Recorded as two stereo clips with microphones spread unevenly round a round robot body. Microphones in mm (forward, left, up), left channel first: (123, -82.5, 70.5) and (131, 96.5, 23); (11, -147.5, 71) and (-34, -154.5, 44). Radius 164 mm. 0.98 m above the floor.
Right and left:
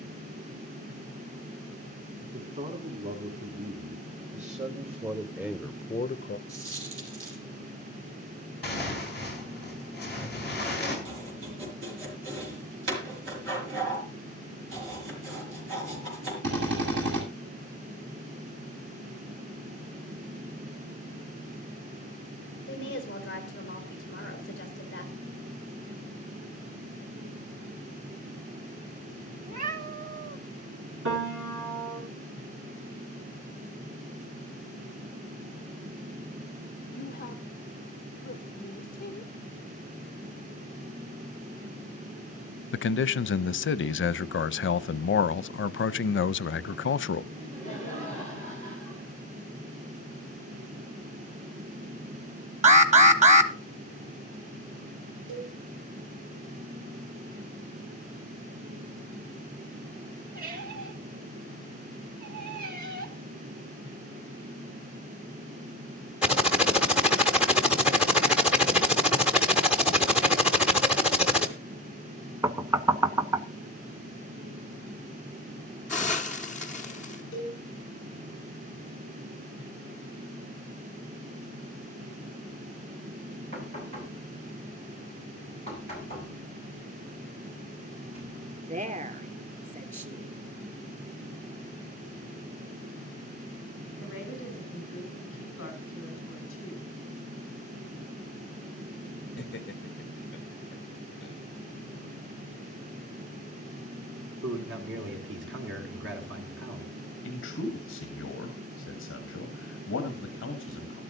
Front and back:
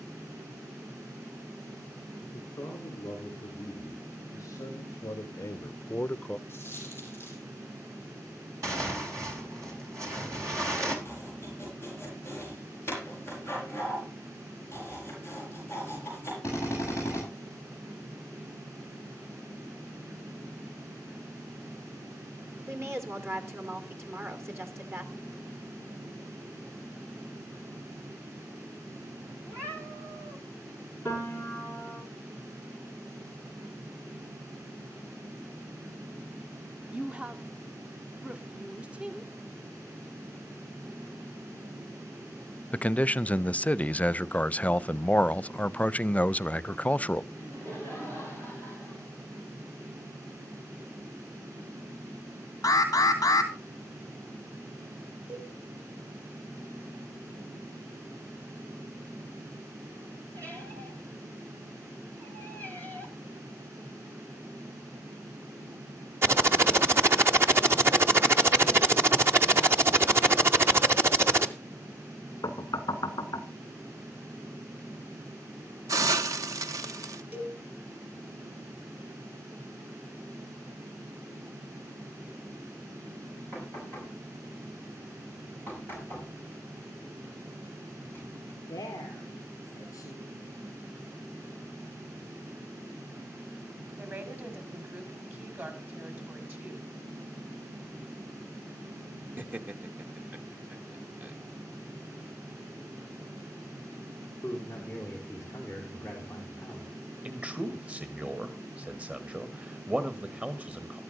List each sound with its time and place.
2.2 s a man speaking: 55° left, 4 m; by 6.4 s 110° right, 0.9 m
6.5 s a dropped coin: 120° left, 4 m
8.6 s tearing paper: straight behind, 4 m
11.1 s chopping: 120° left, 5 m
16.4 s a drill: 115° left, 8.5 m
22.7 s a woman speaking: 150° right, 3 m
29.4 s a cat meowing: 125° left, 0.8 m
31.1 s a piano: 100° left, 5 m
36.9 s a woman speaking: 145° right, 1.1 m
42.7 s a man speaking: 70° right, 0.6 m
47.3 s laughter: 150° left, 5.5 m
52.6 s an alarm: 45° left, 1.8 m
55.3 s a cowbell: 120° left, 8 m
60.4 s a squeak: 115° left, 0.6 m
66.2 s typing on a keyboard: 155° right, 0.7 m
72.4 s knocking: 25° left, 1.2 m
75.9 s a hiss: 165° right, 0.6 m
77.3 s a cowbell: 130° right, 5 m
83.5 s knocking: 145° left, 7 m
88.7 s a woman speaking: 45° left, 3.5 m
94.0 s a woman speaking: 135° right, 4 m
99.4 s laughter: 145° right, 1.5 m
104.4 s a man speaking: 90° left, 2.5 m
107.2 s a man speaking: 120° right, 1.4 m